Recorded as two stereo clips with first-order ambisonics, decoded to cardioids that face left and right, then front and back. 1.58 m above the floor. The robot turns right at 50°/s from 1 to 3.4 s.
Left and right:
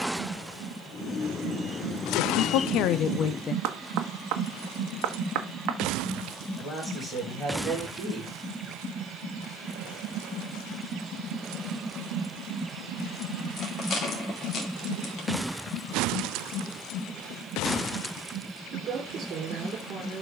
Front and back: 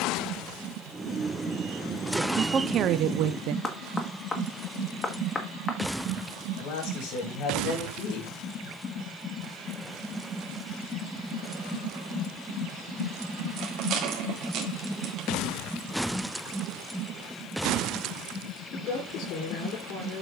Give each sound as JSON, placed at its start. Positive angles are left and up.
{"t": 2.2, "sound": "a woman speaking", "azimuth_deg": 95, "distance_m": 0.7}
{"t": 3.6, "sound": "knocking", "azimuth_deg": -70, "distance_m": 1.2}
{"t": 6.6, "sound": "a man speaking", "azimuth_deg": 5, "distance_m": 3.5}
{"t": 13.6, "sound": "a rattle", "azimuth_deg": 145, "distance_m": 1.8}
{"t": 18.7, "sound": "a woman speaking", "azimuth_deg": -30, "distance_m": 4.5}